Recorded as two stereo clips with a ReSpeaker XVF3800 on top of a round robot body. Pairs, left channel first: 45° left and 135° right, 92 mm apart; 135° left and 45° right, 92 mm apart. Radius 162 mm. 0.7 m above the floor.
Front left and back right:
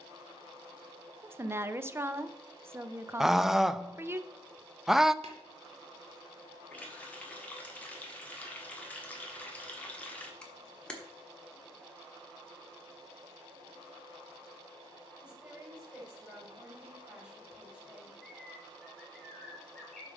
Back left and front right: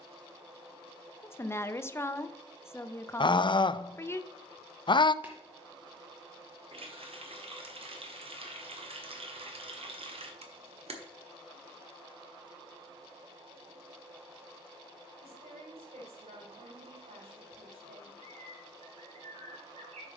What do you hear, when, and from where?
1.2 s a woman speaking: straight behind, 0.8 m
3.2 s a scream: 140° left, 0.5 m
5.2 s tapping: 120° right, 0.8 m
6.7 s a running tap: 30° right, 1.6 m
10.4 s a camera shutter: 35° right, 1.3 m
15.2 s a woman speaking: 55° right, 4 m
18.2 s a bird: 40° right, 2 m